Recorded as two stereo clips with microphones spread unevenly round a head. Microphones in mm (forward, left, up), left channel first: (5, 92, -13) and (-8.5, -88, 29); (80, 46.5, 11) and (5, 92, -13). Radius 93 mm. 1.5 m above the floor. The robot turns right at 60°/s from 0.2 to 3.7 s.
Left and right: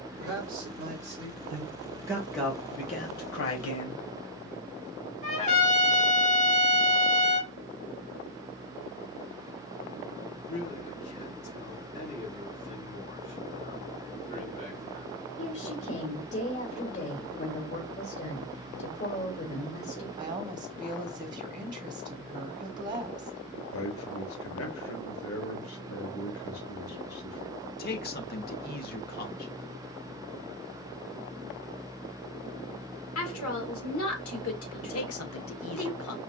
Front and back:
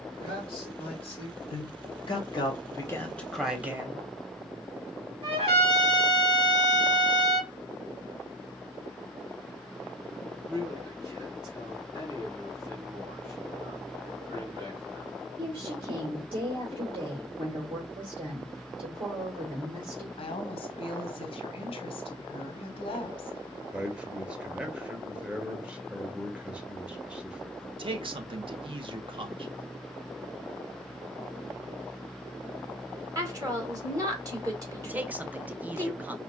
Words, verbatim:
Perhaps let's see. And Gub Gub began to cry again. Really can't tell any of us anymore, she grinned back flat. Here she came, day after day, when the work was done, to pour over the musty... I almost feel as if your interest in her had lapsed. Life and its connection with Arabs, our work has been specific. Take something to ease your conscience. After all, it was not too good to be true. Take something to ease they, your conscience.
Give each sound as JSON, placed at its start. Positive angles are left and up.
{"t": 0.2, "sound": "a man speaking", "azimuth_deg": -95, "distance_m": 1.6}
{"t": 1.5, "sound": "a man speaking", "azimuth_deg": -55, "distance_m": 1.3}
{"t": 5.2, "sound": "a trumpet", "azimuth_deg": 140, "distance_m": 1.7}
{"t": 10.4, "sound": "a man speaking", "azimuth_deg": 115, "distance_m": 2.0}
{"t": 15.4, "sound": "a woman speaking", "azimuth_deg": 125, "distance_m": 1.8}
{"t": 20.2, "sound": "a woman speaking", "azimuth_deg": -45, "distance_m": 0.7}
{"t": 23.7, "sound": "a man speaking", "azimuth_deg": 75, "distance_m": 2.0}
{"t": 27.8, "sound": "a man speaking", "azimuth_deg": 125, "distance_m": 0.9}
{"t": 33.1, "sound": "a woman speaking", "azimuth_deg": 100, "distance_m": 1.8}
{"t": 34.9, "sound": "a man speaking", "azimuth_deg": 70, "distance_m": 0.8}